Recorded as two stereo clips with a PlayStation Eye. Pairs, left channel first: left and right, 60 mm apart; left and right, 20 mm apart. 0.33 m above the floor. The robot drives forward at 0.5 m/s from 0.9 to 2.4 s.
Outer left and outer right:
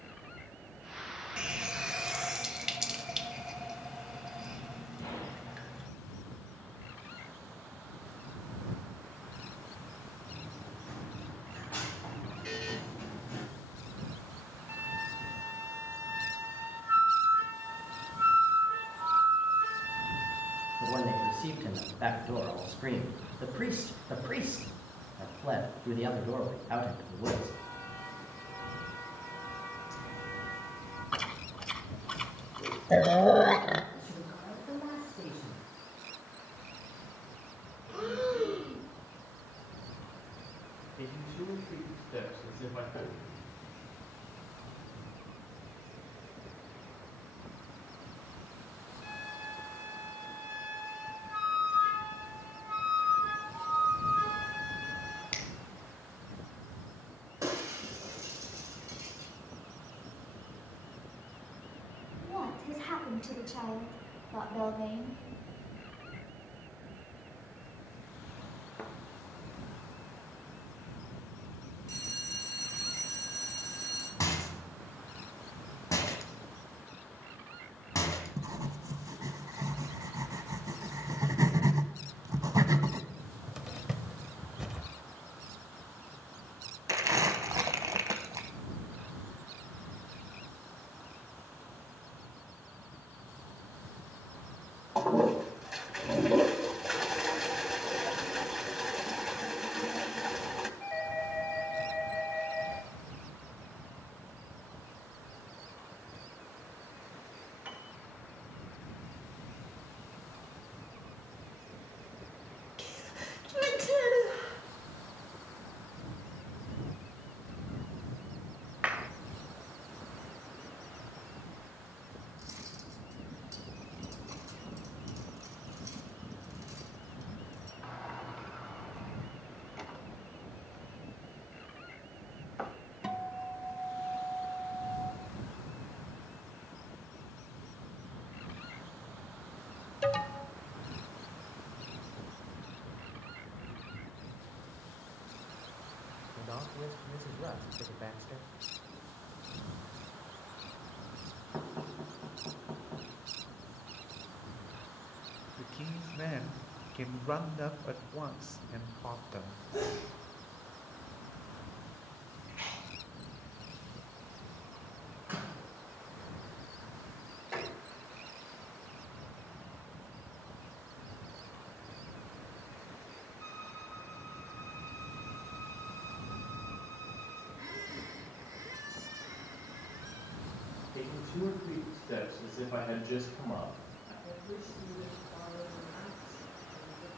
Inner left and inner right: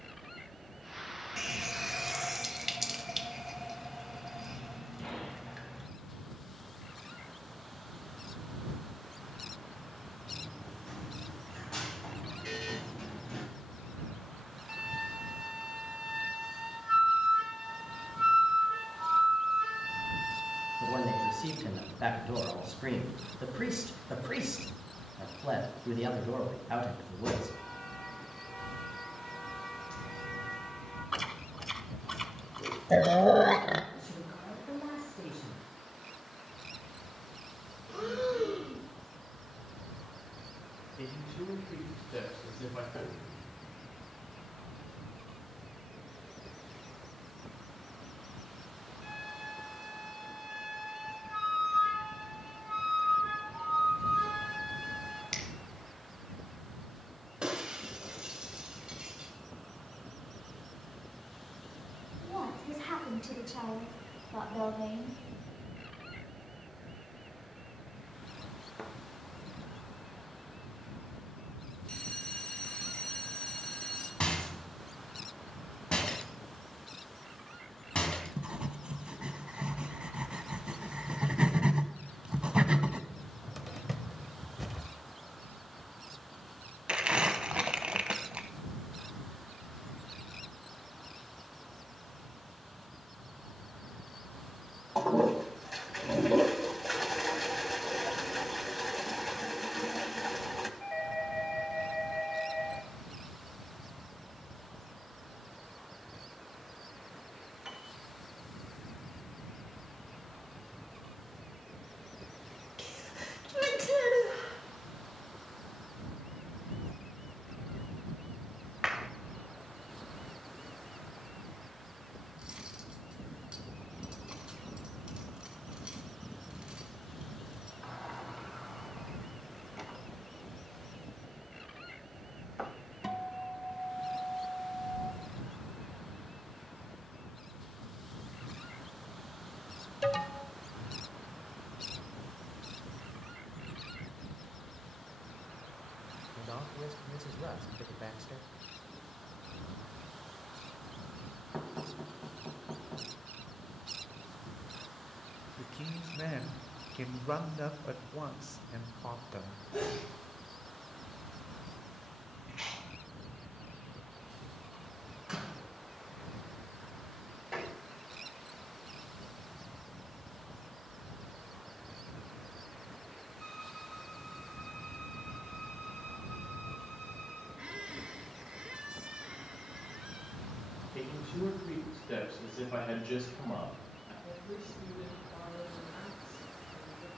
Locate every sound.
1.4 s a running tap: 15° right (ahead or behind), 0.6 m; by 5.9 s 10° right (ahead or behind), 0.9 m
5.0 s a gunshot: 65° left (ahead or behind), 5.5 m
10.3 s running footsteps: 20° left (ahead or behind), 5 m; by 13.4 s 35° left (ahead or behind), 6.5 m
12.4 s a buzzer: 15° left (ahead or behind), 4 m
14.7 s a flute: 45° right (ahead or behind), 1.2 m
20.8 s a man speaking: 25° right (ahead or behind), 2.5 m
27.2 s an alarm: 65° left (ahead or behind), 8 m
31.1 s chewing: 15° left (ahead or behind), 0.7 m
33.9 s a man speaking: 25° left (ahead or behind), 2.5 m
37.9 s breathing: 15° right (ahead or behind), 1.0 m
41.0 s a man speaking: 40° left (ahead or behind), 8 m
42.9 s a piano: 80° left, 6.5 m
49.0 s a flute: 15° right (ahead or behind), 6 m
55.3 s a finger snap: 25° left (ahead or behind), 2.5 m
57.4 s breaking glass: 55° right (ahead or behind), 3 m
62.2 s a woman speaking: 15° left (ahead or behind), 3 m
68.8 s a thud: 30° left (ahead or behind), 1.7 m
71.9 s a bell: 65° left (ahead or behind), 2 m
74.2 s a rattle: 65° left (ahead or behind), 1.5 m
78.4 s writing: 70° right (ahead or behind), 0.7 m
83.1 s a cupboard door: 10° right (ahead or behind), 0.9 m
86.9 s crumpling: 65° right (ahead or behind), 1.1 m
95.0 s a toilet flushing: 5° right (ahead or behind), 0.9 m
100.8 s a doorbell: 5° left (ahead or behind), 3 m
107.7 s a piano: 25° right (ahead or behind), 1.8 m
112.8 s a sneeze: 5° right (ahead or behind), 1.3 m
118.8 s a clap: 20° right (ahead or behind), 1.0 m
122.4 s cutlery clinking: 60° right (ahead or behind), 1.8 m
127.8 s a sliding door: 5° left (ahead or behind), 1.0 m
133.0 s a guitar: 10° right (ahead or behind), 1.0 m
140.0 s an alarm: 15° left (ahead or behind), 0.8 m
146.4 s a man speaking: 35° right (ahead or behind), 1.0 m
151.5 s knocking: 45° right (ahead or behind), 1.8 m
155.6 s a man speaking: 10° left (ahead or behind), 0.9 m
159.7 s a sneeze: 70° left (ahead or behind), 5.5 m
162.5 s chewing: 30° right (ahead or behind), 5.5 m
165.3 s a door slam: 30° right (ahead or behind), 2.5 m
167.5 s tapping: 5° left (ahead or behind), 7.5 m
173.4 s a violin: 55° left (ahead or behind), 8 m
177.6 s a squeak: 75° right (ahead or behind), 1.3 m
180.9 s a man speaking: 70° left (ahead or behind), 6 m
184.2 s a woman speaking: 50° left (ahead or behind), 2 m